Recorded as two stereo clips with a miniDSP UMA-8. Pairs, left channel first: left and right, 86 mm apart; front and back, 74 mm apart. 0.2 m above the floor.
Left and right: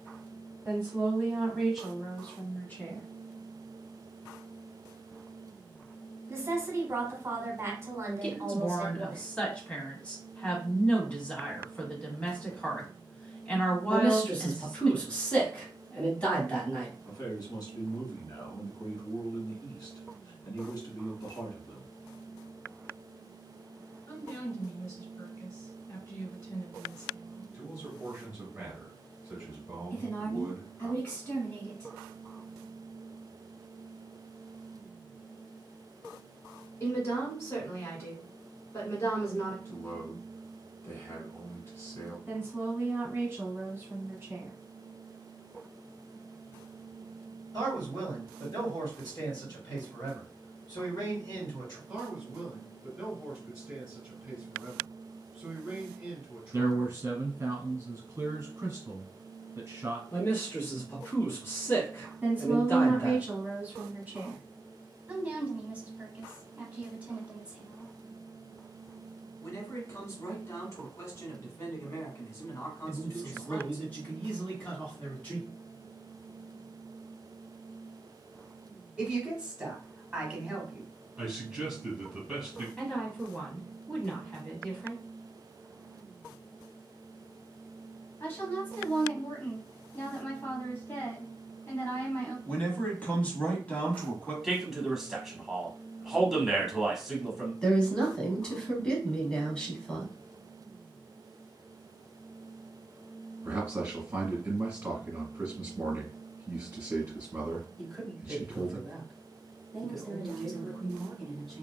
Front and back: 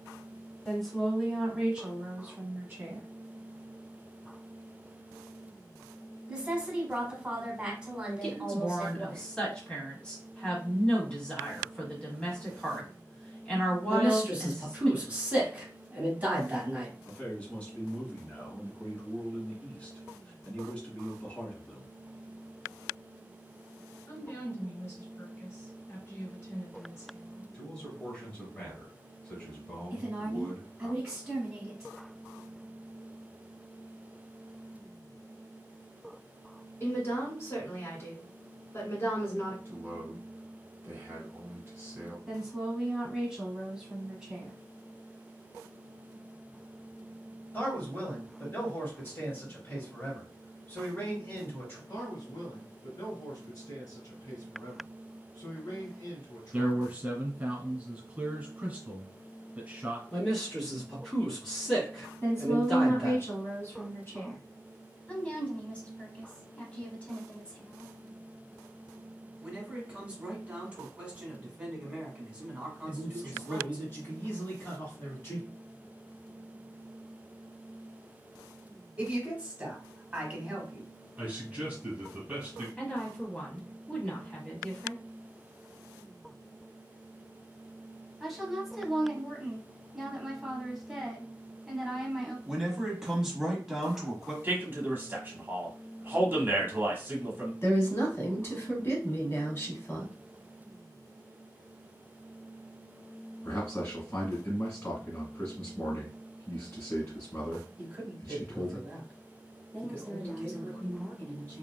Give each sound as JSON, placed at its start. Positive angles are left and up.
{"t": 0.7, "sound": "a woman speaking", "azimuth_deg": -85, "distance_m": 1.2}
{"t": 6.3, "sound": "a woman speaking", "azimuth_deg": -115, "distance_m": 1.2}
{"t": 8.2, "sound": "a woman speaking", "azimuth_deg": 55, "distance_m": 1.1}
{"t": 13.9, "sound": "a man speaking", "azimuth_deg": 145, "distance_m": 1.6}
{"t": 17.1, "sound": "a man speaking", "azimuth_deg": 70, "distance_m": 1.7}
{"t": 24.1, "sound": "a woman speaking", "azimuth_deg": 50, "distance_m": 2.0}
{"t": 27.5, "sound": "a man speaking", "azimuth_deg": -50, "distance_m": 1.5}
{"t": 29.9, "sound": "a woman speaking", "azimuth_deg": 120, "distance_m": 1.6}
{"t": 36.8, "sound": "a woman speaking", "azimuth_deg": 45, "distance_m": 1.9}
{"t": 39.6, "sound": "a man speaking", "azimuth_deg": 130, "distance_m": 1.9}
{"t": 42.3, "sound": "a woman speaking", "azimuth_deg": -110, "distance_m": 1.5}
{"t": 47.5, "sound": "a man speaking", "azimuth_deg": 55, "distance_m": 1.9}
{"t": 51.9, "sound": "a man speaking", "azimuth_deg": -15, "distance_m": 1.6}
{"t": 56.5, "sound": "a man speaking", "azimuth_deg": -125, "distance_m": 1.5}
{"t": 60.1, "sound": "a man speaking", "azimuth_deg": 80, "distance_m": 1.3}
{"t": 62.2, "sound": "a woman speaking", "azimuth_deg": -25, "distance_m": 1.9}
{"t": 65.1, "sound": "a woman speaking", "azimuth_deg": -45, "distance_m": 1.0}
{"t": 69.4, "sound": "a man speaking", "azimuth_deg": 120, "distance_m": 1.4}
{"t": 72.8, "sound": "a man speaking", "azimuth_deg": 35, "distance_m": 1.7}
{"t": 79.0, "sound": "a woman speaking", "azimuth_deg": -150, "distance_m": 1.2}
{"t": 81.2, "sound": "a man speaking", "azimuth_deg": -160, "distance_m": 1.7}
{"t": 82.8, "sound": "a woman speaking", "azimuth_deg": 45, "distance_m": 1.2}
{"t": 88.2, "sound": "a woman speaking", "azimuth_deg": 100, "distance_m": 1.2}
{"t": 92.5, "sound": "a man speaking", "azimuth_deg": 115, "distance_m": 1.0}
{"t": 94.4, "sound": "a man speaking", "azimuth_deg": -170, "distance_m": 1.2}
{"t": 97.6, "sound": "a woman speaking", "azimuth_deg": 20, "distance_m": 1.3}
{"t": 103.4, "sound": "a man speaking", "azimuth_deg": -40, "distance_m": 1.4}
{"t": 107.8, "sound": "a man speaking", "azimuth_deg": 175, "distance_m": 1.3}
{"t": 109.7, "sound": "a woman speaking", "azimuth_deg": 0, "distance_m": 1.6}